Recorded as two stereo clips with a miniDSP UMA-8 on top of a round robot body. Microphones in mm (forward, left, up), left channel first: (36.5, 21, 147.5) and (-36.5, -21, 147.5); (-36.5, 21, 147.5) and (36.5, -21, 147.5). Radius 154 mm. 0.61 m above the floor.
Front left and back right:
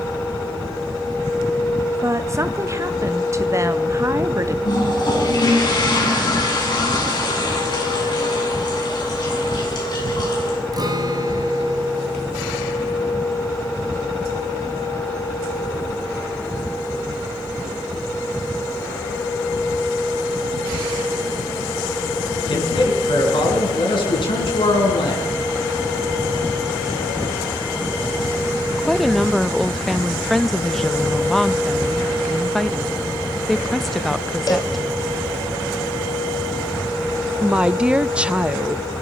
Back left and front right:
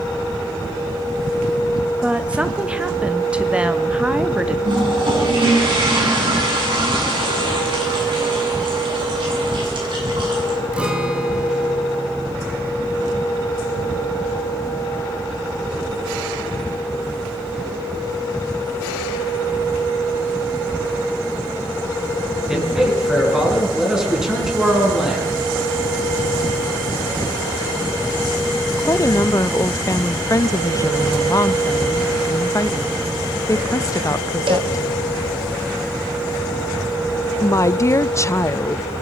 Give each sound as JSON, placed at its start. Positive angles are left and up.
{"t": 2.0, "sound": "a woman speaking", "azimuth_deg": -105, "distance_m": 1.8}
{"t": 4.7, "sound": "a toilet flushing", "azimuth_deg": -5, "distance_m": 7.5}
{"t": 10.7, "sound": "a guitar", "azimuth_deg": -110, "distance_m": 2.0}
{"t": 22.5, "sound": "a man speaking", "azimuth_deg": 55, "distance_m": 7.0}
{"t": 28.8, "sound": "a woman speaking", "azimuth_deg": 120, "distance_m": 0.8}
{"t": 34.5, "sound": "a cowbell", "azimuth_deg": -15, "distance_m": 2.5}
{"t": 37.4, "sound": "a woman speaking", "azimuth_deg": 145, "distance_m": 0.6}